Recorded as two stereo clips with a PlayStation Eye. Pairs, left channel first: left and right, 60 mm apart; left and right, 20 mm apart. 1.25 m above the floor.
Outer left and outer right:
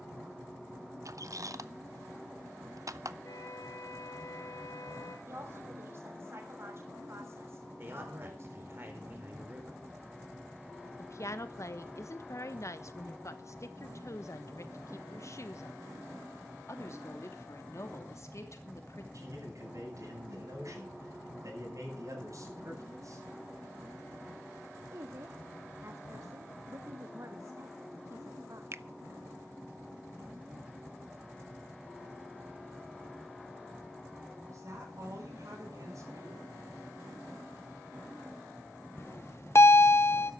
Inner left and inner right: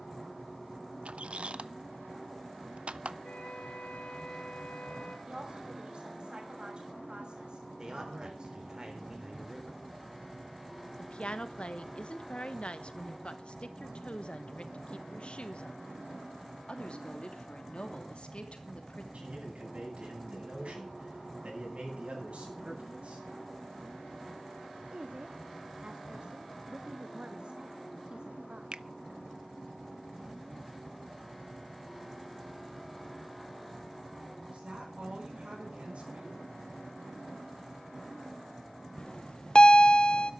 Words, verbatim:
You also use psychological process to They all operate. practice me hiding behind a river. Piano playing isn't very nice when you've got to stick your toes under it to keep your shoes on. Others voted for a noble escaped from the prison. She even conveyed to him the notion that he had made the others superfluous. David asked Percy, looking with more respect at the teapot clock. Is that all you have against me?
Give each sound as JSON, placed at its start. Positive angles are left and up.
{"t": 1.1, "sound": "a squeak", "side_deg": -65, "distance_m": 0.6}
{"t": 3.2, "sound": "a flute", "side_deg": 80, "distance_m": 2.5}
{"t": 5.3, "sound": "a woman speaking", "side_deg": -50, "distance_m": 6.5}
{"t": 7.8, "sound": "a man speaking", "side_deg": -35, "distance_m": 5.0}
{"t": 11.0, "sound": "a woman speaking", "side_deg": 60, "distance_m": 1.2}
{"t": 16.7, "sound": "a woman speaking", "side_deg": 55, "distance_m": 2.5}
{"t": 19.1, "sound": "a man speaking", "side_deg": -70, "distance_m": 8.5}
{"t": 24.9, "sound": "a woman speaking", "side_deg": -60, "distance_m": 1.0}
{"t": 28.7, "sound": "a finger snap", "side_deg": -50, "distance_m": 0.5}
{"t": 34.5, "sound": "a woman speaking", "side_deg": -65, "distance_m": 7.0}
{"t": 39.0, "sound": "a bell", "side_deg": 50, "distance_m": 1.0}